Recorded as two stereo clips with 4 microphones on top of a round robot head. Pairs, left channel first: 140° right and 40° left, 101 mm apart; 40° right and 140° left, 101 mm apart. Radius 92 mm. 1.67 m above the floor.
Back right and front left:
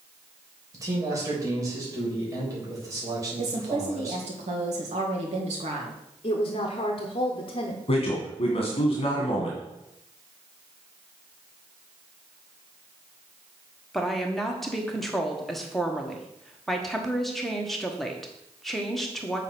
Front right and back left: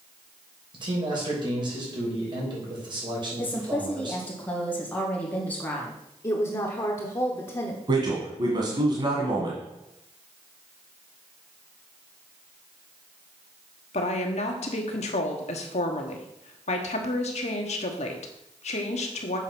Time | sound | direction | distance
0.7 | a man speaking | 100° left | 3.5 m
3.4 | a woman speaking | 35° left | 1.9 m
6.2 | a woman speaking | 100° right | 0.9 m
7.9 | a man speaking | straight behind | 1.9 m
13.9 | a woman speaking | 55° right | 1.1 m